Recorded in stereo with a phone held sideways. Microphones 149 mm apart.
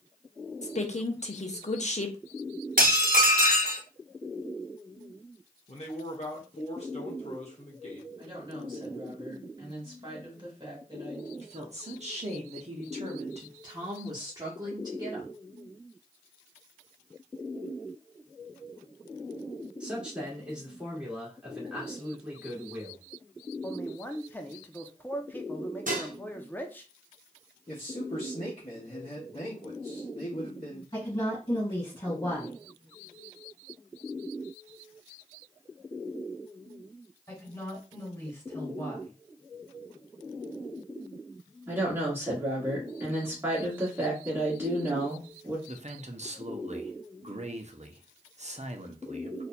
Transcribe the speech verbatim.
speaking to his good ship. When they were about four stone throws from the gate. I don't know, said Robert, and in spite of the fact that I he felt such shame that he determined Tom was struggling to get up. Such, then, is the formula of an absolutely good will. Only one penny to those poor people who make their employers rich? If Super Snake Men had had banquets, they would have been... I could not in the least tell why. I could not in the least tell why. I don't know, said Robert, and in spite of the fact that I do know... What... The Phantom slowly, gravely, silently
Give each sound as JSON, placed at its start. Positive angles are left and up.
{"t": 0.6, "sound": "a woman speaking", "side_deg": 50, "distance_m": 0.6}
{"t": 2.8, "sound": "dishes clattering", "side_deg": -70, "distance_m": 0.9}
{"t": 5.7, "sound": "a man speaking", "side_deg": 45, "distance_m": 0.8}
{"t": 8.2, "sound": "a woman speaking", "side_deg": -30, "distance_m": 1.9}
{"t": 11.4, "sound": "a woman speaking", "side_deg": -50, "distance_m": 0.7}
{"t": 13.6, "sound": "a woman speaking", "side_deg": -25, "distance_m": 1.3}
{"t": 19.8, "sound": "a man speaking", "side_deg": -5, "distance_m": 2.0}
{"t": 23.6, "sound": "a man speaking", "side_deg": 15, "distance_m": 0.5}
{"t": 25.9, "sound": "dishes clattering", "side_deg": -65, "distance_m": 0.8}
{"t": 27.7, "sound": "a man speaking", "side_deg": 45, "distance_m": 1.0}
{"t": 30.9, "sound": "a woman speaking", "side_deg": 30, "distance_m": 2.0}
{"t": 37.3, "sound": "a woman speaking", "side_deg": 15, "distance_m": 2.5}
{"t": 41.7, "sound": "a woman speaking", "side_deg": -15, "distance_m": 1.6}
{"t": 45.7, "sound": "a man speaking", "side_deg": -50, "distance_m": 0.5}